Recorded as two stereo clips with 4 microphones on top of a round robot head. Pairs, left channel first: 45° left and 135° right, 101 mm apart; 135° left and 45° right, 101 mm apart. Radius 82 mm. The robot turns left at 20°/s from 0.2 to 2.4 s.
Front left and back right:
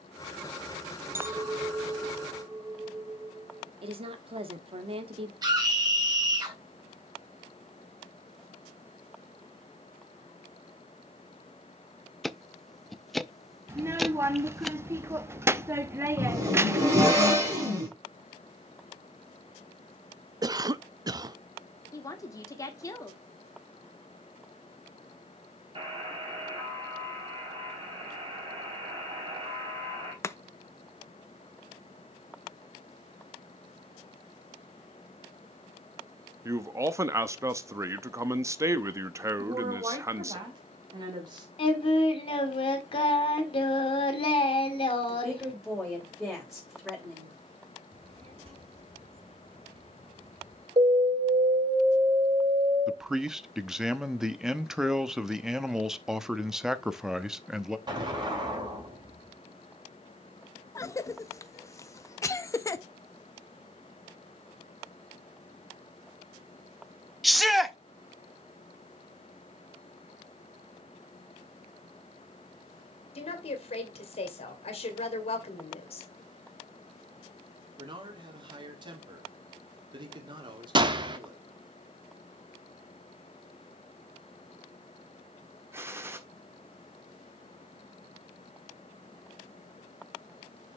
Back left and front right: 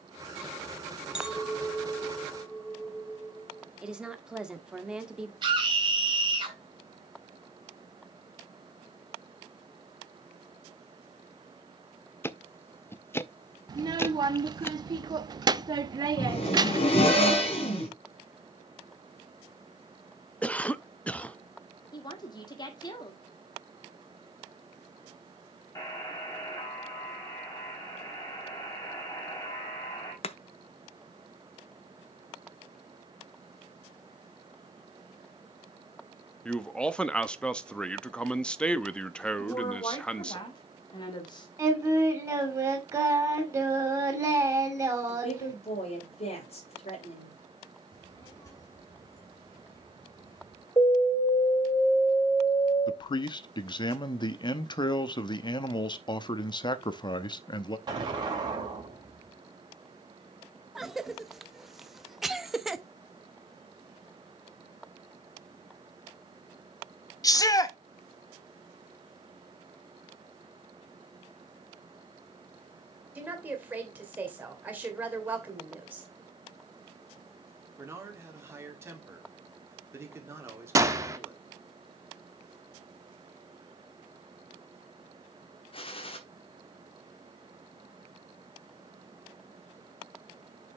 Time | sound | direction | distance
1.1 | a clink | 115° right | 0.6 m
3.8 | a woman speaking | 125° right | 1.4 m
5.4 | a scream | 85° right | 3.5 m
12.2 | ticking | 130° left | 0.5 m
13.7 | a child speaking | 75° right | 0.5 m
16.2 | a zipper | 165° left | 4 m
20.4 | a cough | 155° right | 0.6 m
21.9 | a woman speaking | 95° left | 1.9 m
25.8 | a buzzer | 165° right | 4.5 m
30.2 | chopping | 110° left | 0.6 m
36.5 | a man speaking | 155° right | 0.8 m
39.4 | a woman speaking | straight behind | 3.5 m
41.6 | singing | 20° left | 3 m
45.1 | a woman speaking | 135° left | 3 m
47.9 | a child speaking | 165° right | 4.5 m
50.8 | an alarm | 165° right | 4.5 m
52.9 | a man speaking | 140° left | 0.8 m
57.9 | an explosion | 90° right | 3 m
60.8 | a cough | 40° left | 0.5 m
67.2 | a shout | 135° left | 0.9 m
73.2 | a woman speaking | 30° left | 2.5 m
77.8 | a man speaking | 105° right | 2.5 m
80.8 | a gunshot | 100° right | 1.0 m
85.7 | a gunshot | 160° left | 1.4 m